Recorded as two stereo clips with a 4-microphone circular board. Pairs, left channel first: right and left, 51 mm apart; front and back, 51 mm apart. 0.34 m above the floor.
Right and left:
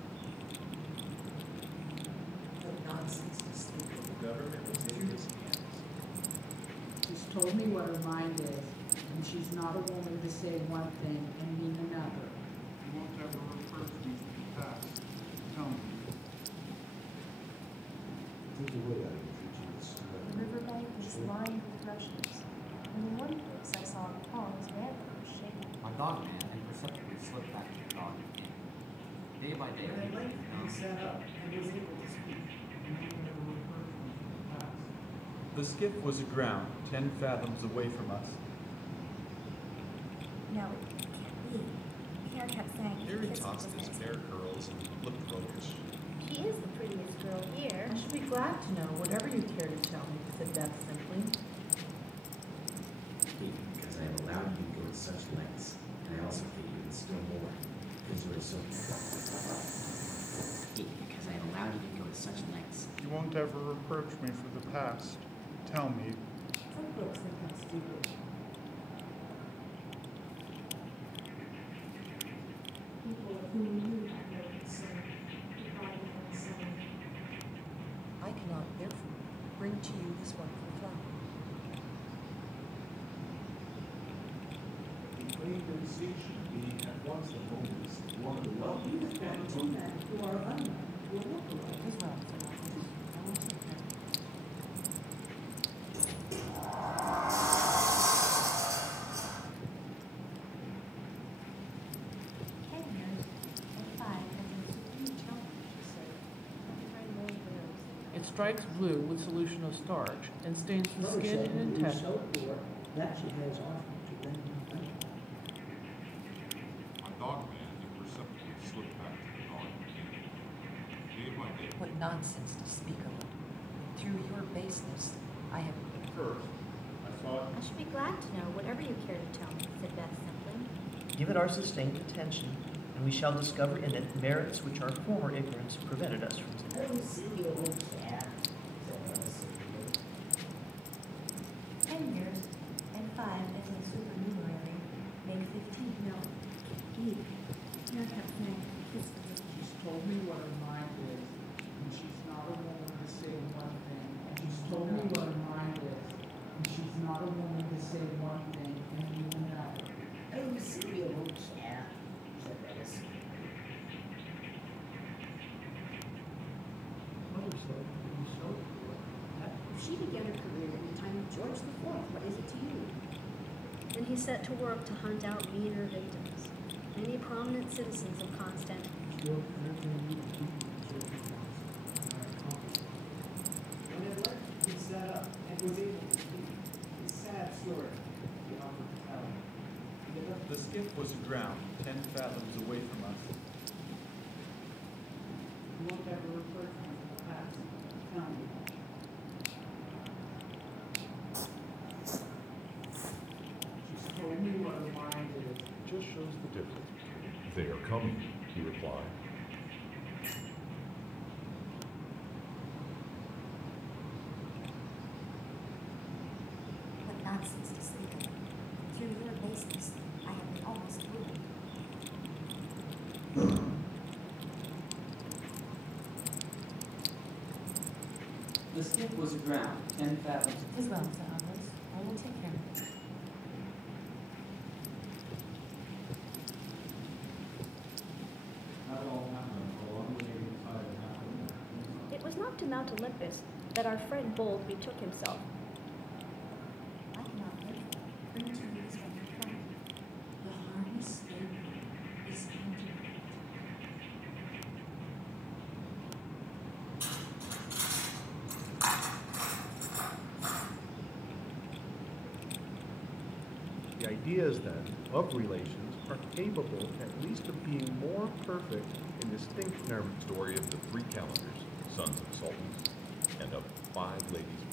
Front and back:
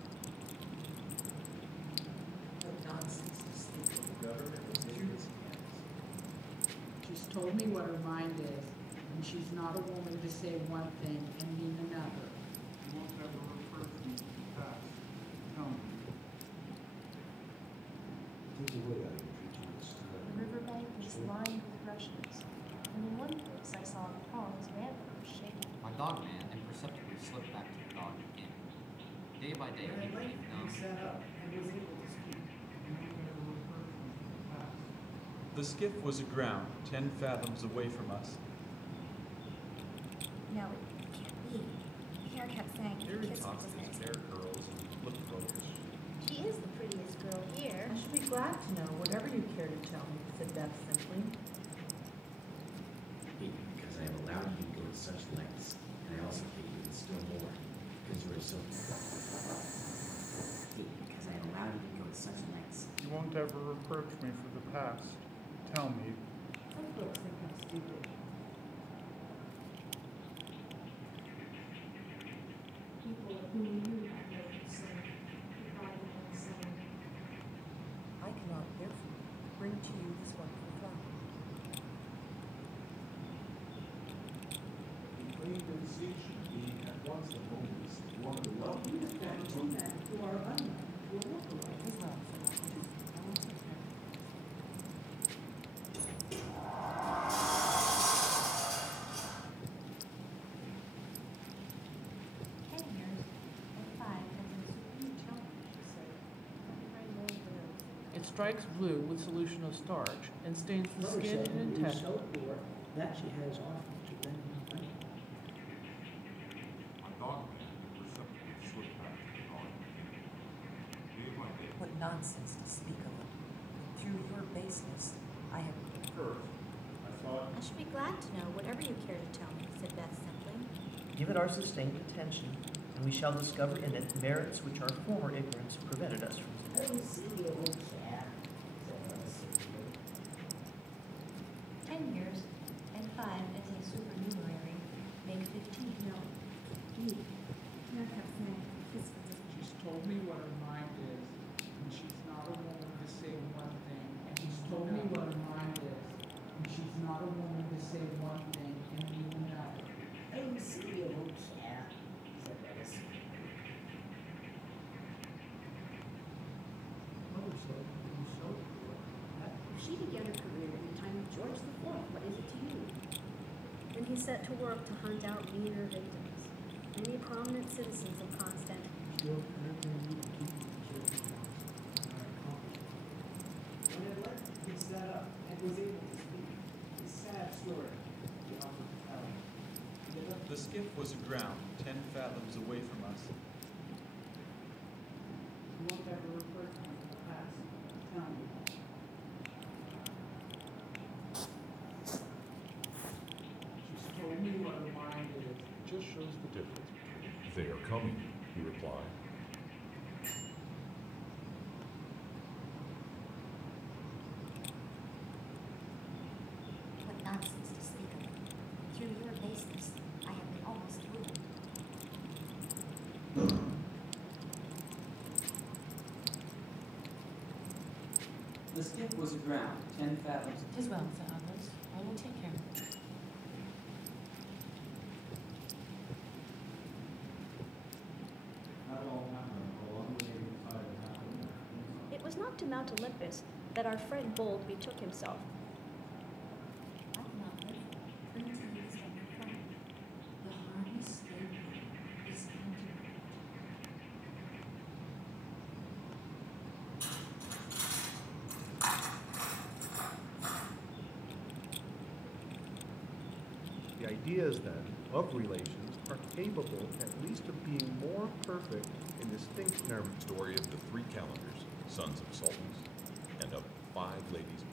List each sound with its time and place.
2.6 s a woman speaking: 65° left, 5.5 m
4.1 s a man speaking: 10° left, 4 m
7.0 s a woman speaking: 80° right, 3.5 m
12.8 s a man speaking: straight behind, 3 m
18.5 s a man speaking: 60° left, 7.5 m
20.3 s a woman speaking: 75° right, 1.8 m
25.8 s a man speaking: 90° left, 2.5 m
29.8 s a man speaking: 50° left, 5.5 m
32.8 s a man speaking: 95° right, 2.5 m
35.5 s a man speaking: 80° right, 1.2 m
40.5 s a woman speaking: 80° left, 1.4 m
43.0 s a man speaking: 170° right, 1.6 m
46.2 s a woman speaking: 60° left, 1.5 m
47.9 s a woman speaking: 135° left, 1.3 m
53.4 s a man speaking: 60° left, 5 m
58.7 s boiling: 60° left, 8.5 m
60.8 s a man speaking: 160° right, 3 m
63.0 s a man speaking: 170° left, 1.0 m
66.7 s a woman speaking: 105° right, 2.5 m
73.0 s a woman speaking: 55° left, 3.5 m
78.2 s a woman speaking: 20° left, 1.2 m
85.2 s a man speaking: 35° left, 6.5 m
88.7 s a woman speaking: 75° left, 4.5 m
91.8 s a woman speaking: 30° left, 1.7 m
95.9 s a sliding door: 75° left, 4.5 m
102.7 s a woman speaking: 50° right, 3 m
104.9 s a woman speaking: 150° right, 1.2 m
108.1 s a woman speaking: 130° left, 1.0 m
111.0 s a man speaking: 85° right, 4.5 m
117.0 s a man speaking: straight ahead, 2.5 m
121.8 s a woman speaking: 30° left, 1.5 m
125.9 s a man speaking: 145° right, 4.5 m
127.5 s a woman speaking: 85° right, 1.3 m
131.2 s a man speaking: 35° right, 1.4 m
136.7 s a man speaking: 35° left, 6 m
141.8 s a woman speaking: 100° left, 2.0 m
146.0 s a woman speaking: 145° right, 4 m
149.5 s a woman speaking: 95° right, 4.5 m
154.4 s a woman speaking: 55° left, 5.5 m
160.3 s a man speaking: 20° left, 5.5 m
167.3 s a man speaking: 30° right, 3 m
169.7 s a woman speaking: 120° right, 4 m
173.9 s a woman speaking: 160° right, 1.2 m
179.0 s a man speaking: 60° left, 4.5 m
183.9 s a man speaking: 35° left, 9.5 m
190.4 s a man speaking: 90° right, 1.9 m
195.8 s a man speaking: 40° left, 7 m
201.3 s footsteps: 105° left, 0.7 m; by 204.3 s 55° left, 2 m
203.8 s a woman speaking: 50° left, 8.5 m
205.8 s a man speaking: 125° right, 1.0 m
207.5 s a man speaking: 85° left, 1.3 m
210.2 s a bell: 40° left, 7.5 m
217.1 s a woman speaking: 70° right, 2.5 m
223.3 s breathing: 110° right, 3.5 m
228.7 s a man speaking: 40° left, 9.5 m
230.7 s a woman speaking: 100° left, 2 m
232.7 s a bell: 85° right, 4 m
238.9 s a man speaking: 35° left, 3 m
242.1 s a woman speaking: 70° right, 1.0 m
247.2 s a woman speaking: 15° right, 2.5 m
250.4 s a woman speaking: 50° left, 4.5 m
257.0 s cutlery clinking: 45° left, 5.5 m
264.0 s a man speaking: 120° right, 0.9 m
270.2 s a man speaking: 90° right, 1.0 m